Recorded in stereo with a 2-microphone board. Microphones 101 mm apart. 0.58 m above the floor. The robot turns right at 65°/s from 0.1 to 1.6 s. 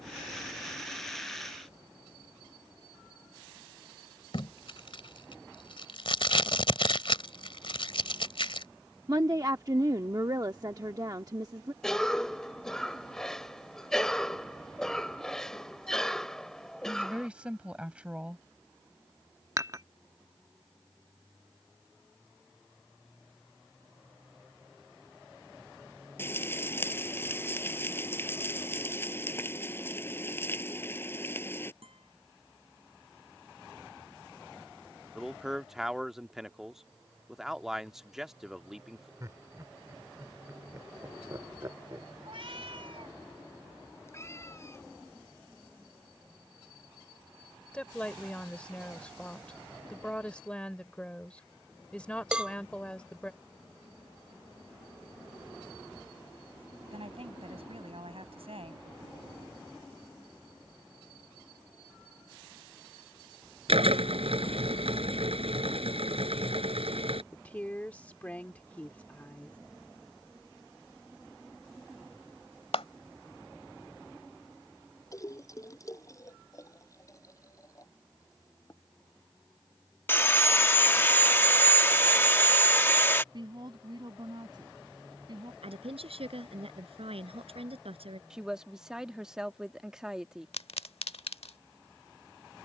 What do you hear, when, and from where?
4.3 s tape being pulled: 60° left (ahead or behind)
9.1 s a woman speaking: 40° right (ahead or behind)
11.8 s a cough: 5° left (ahead or behind)
16.9 s a woman speaking: 10° right (ahead or behind)
19.6 s dishes clattering: 35° right (ahead or behind)
26.2 s frying: 25° left (ahead or behind)
31.8 s a guitar: 70° right (ahead or behind)
35.1 s a man speaking: 5° right (ahead or behind)
39.2 s laughter: 35° right (ahead or behind)
42.2 s a cat meowing: 65° right (ahead or behind)
43.9 s a cat meowing: 30° left (ahead or behind)
47.7 s a woman speaking: 10° left (ahead or behind)
52.3 s a cowbell: 10° right (ahead or behind)
56.9 s a woman speaking: 75° right (ahead or behind)
63.7 s a drill: 70° right (ahead or behind)
67.3 s a woman speaking: 15° left (ahead or behind)
72.7 s a clap: 75° left (ahead or behind)
75.1 s a splash: 35° left (ahead or behind)
80.1 s sawing: 20° left (ahead or behind)
83.3 s a woman speaking: 50° right (ahead or behind)
85.6 s a woman speaking: 70° right (ahead or behind)
88.3 s a woman speaking: 5° right (ahead or behind)
90.5 s a pop: 80° left